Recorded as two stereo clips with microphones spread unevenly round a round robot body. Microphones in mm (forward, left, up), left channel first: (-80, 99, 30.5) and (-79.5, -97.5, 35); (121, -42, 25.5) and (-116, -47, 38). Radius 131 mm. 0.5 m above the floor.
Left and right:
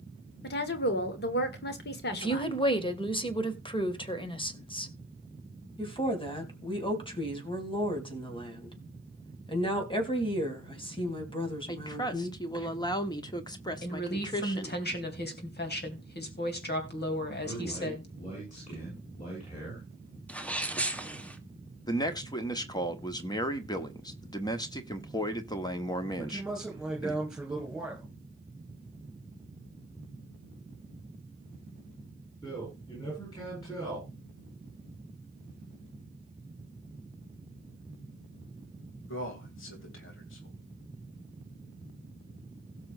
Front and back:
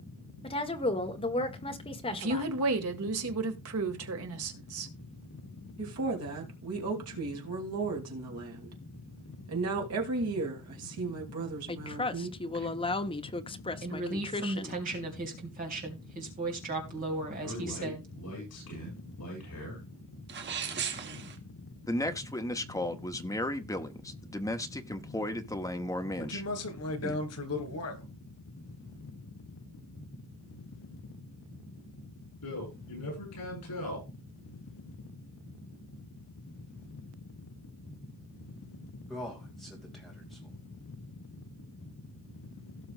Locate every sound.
0.4 s a woman speaking: 65° left, 1.4 m
2.1 s a woman speaking: 155° left, 1.8 m
5.8 s a woman speaking: 155° left, 3 m
11.7 s a woman speaking: 40° left, 0.8 m
13.8 s a woman speaking: 120° left, 3 m
17.4 s a man speaking: 25° left, 6.5 m
20.3 s a sneeze: 170° left, 1.6 m
21.9 s a man speaking: 50° left, 0.9 m
26.2 s a man speaking: 5° right, 2.5 m
32.4 s a man speaking: 15° left, 9 m
39.1 s a man speaking: 90° left, 3 m